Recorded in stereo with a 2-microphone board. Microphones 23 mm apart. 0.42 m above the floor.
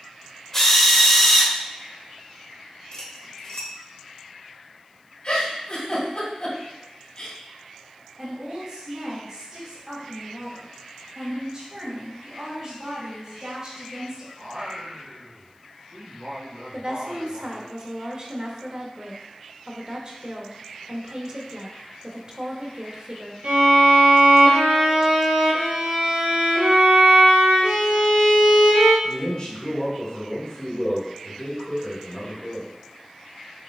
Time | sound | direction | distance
0.5 | a drill | 25° left (ahead or behind) | 0.8 m
2.9 | cutlery clinking | 35° left (ahead or behind) | 0.9 m
5.2 | a giggle | 50° left (ahead or behind) | 2.5 m
8.2 | a woman speaking | 40° right (ahead or behind) | 1.7 m
14.4 | singing | 55° right (ahead or behind) | 1.5 m
16.7 | a woman speaking | 35° right (ahead or behind) | 0.9 m
23.4 | a violin | 90° right | 1.9 m
29.0 | a man speaking | 45° left (ahead or behind) | 1.6 m